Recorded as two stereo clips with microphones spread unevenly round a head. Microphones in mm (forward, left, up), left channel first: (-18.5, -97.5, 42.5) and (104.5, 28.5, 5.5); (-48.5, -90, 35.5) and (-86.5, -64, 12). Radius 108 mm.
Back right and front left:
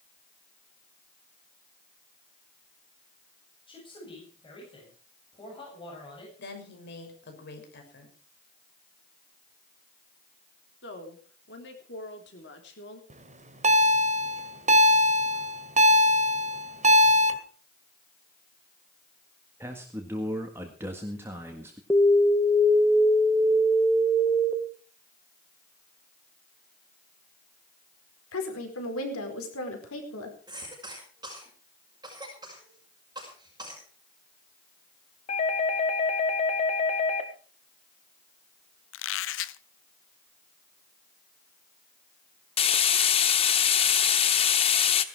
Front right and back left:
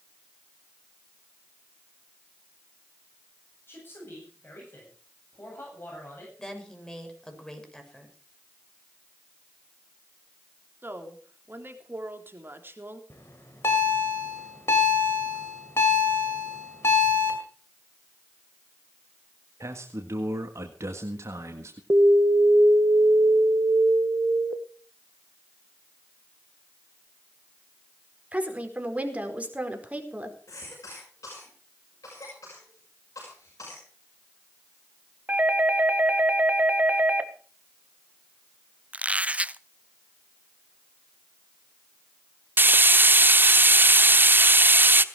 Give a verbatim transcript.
Chip some meat very thin, pour hot water on it. Then he made a great effort. So, when they quarreled too much, he'll... Passed the door a dozen times. Presently, from a window was thrown a plateful of...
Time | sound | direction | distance
3.7 | a man speaking | 70° right | 8 m
6.4 | a woman speaking | 110° right | 6 m
10.8 | a woman speaking | 175° right | 3 m
13.1 | a bell | 5° right | 2 m
19.6 | a man speaking | 125° left | 1.7 m
21.9 | an alarm | 140° left | 1.5 m
28.3 | a woman speaking | 155° right | 5 m
30.5 | a cough | 20° right | 6 m
35.3 | a doorbell | 165° left | 1.7 m
38.9 | a squeak | 145° right | 0.7 m
42.6 | frying | 150° right | 0.9 m